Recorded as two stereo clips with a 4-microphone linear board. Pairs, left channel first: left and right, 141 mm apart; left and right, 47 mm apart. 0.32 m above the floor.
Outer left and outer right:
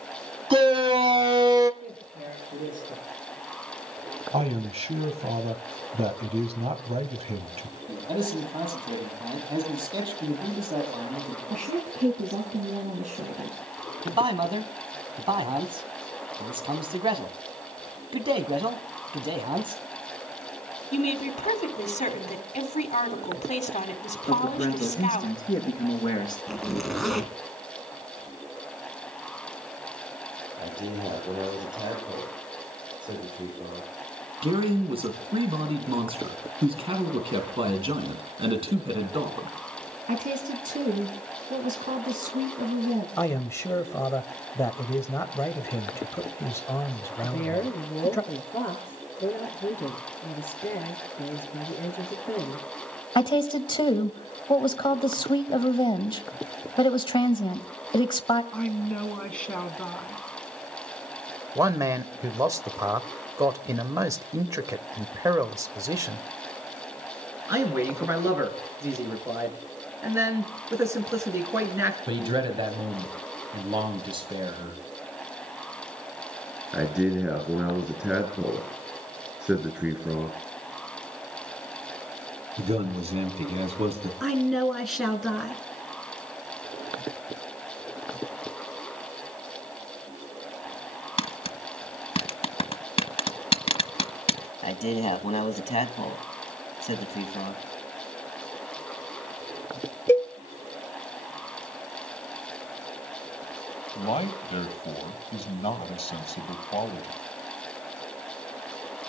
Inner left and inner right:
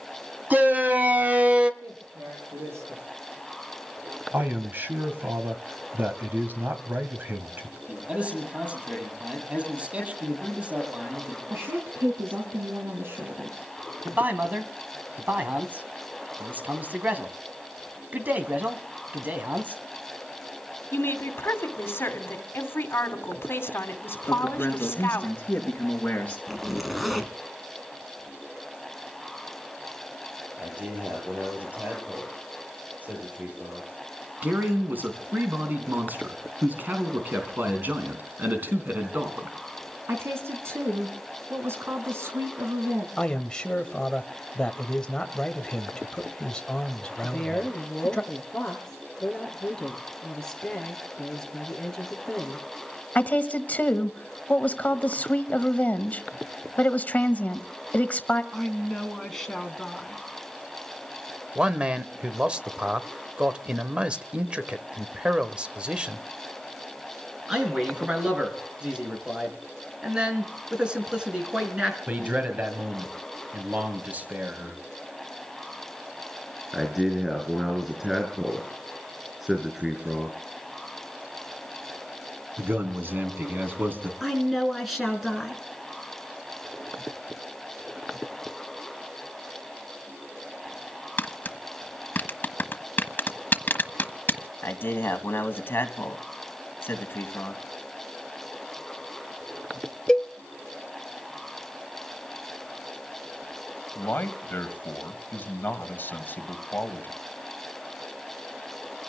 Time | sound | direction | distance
0.5 | a shout | 40° right (ahead or behind) | 2 m
1.8 | a man speaking | 75° right (ahead or behind) | 9.5 m
4.3 | a man speaking | 50° right (ahead or behind) | 1.9 m
7.9 | a man speaking | 35° right (ahead or behind) | 9.5 m
11.5 | a woman speaking | 65° right (ahead or behind) | 4 m
14.1 | a man speaking | 40° right (ahead or behind) | 2.5 m
20.9 | a woman speaking | 60° left (ahead or behind) | 2.5 m
24.3 | a man speaking | 30° left (ahead or behind) | 5.5 m
26.5 | a zipper | centre (ahead or behind) | 2 m
30.6 | a man speaking | 35° right (ahead or behind) | 9.5 m
34.4 | a man speaking | 40° right (ahead or behind) | 3.5 m
40.1 | a woman speaking | 70° right (ahead or behind) | 3.5 m
43.2 | a man speaking | 20° left (ahead or behind) | 1.1 m
47.2 | a woman speaking | 15° left (ahead or behind) | 5 m
53.1 | a woman speaking | 35° left (ahead or behind) | 1.4 m
58.5 | a woman speaking | 10° left (ahead or behind) | 3 m
61.5 | a man speaking | 25° right (ahead or behind) | 1.0 m
67.5 | a man speaking | 20° right (ahead or behind) | 4 m
72.1 | a man speaking | 40° right (ahead or behind) | 2.5 m
76.7 | a man speaking | 10° right (ahead or behind) | 3.5 m
82.6 | a man speaking | 50° right (ahead or behind) | 3 m
84.2 | a woman speaking | centre (ahead or behind) | 3 m
91.2 | tapping | 45° left (ahead or behind) | 1.3 m
94.6 | a man speaking | 55° left (ahead or behind) | 2 m
100.1 | a cowbell | 15° left (ahead or behind) | 0.7 m
104.0 | a man speaking | 50° left (ahead or behind) | 1.9 m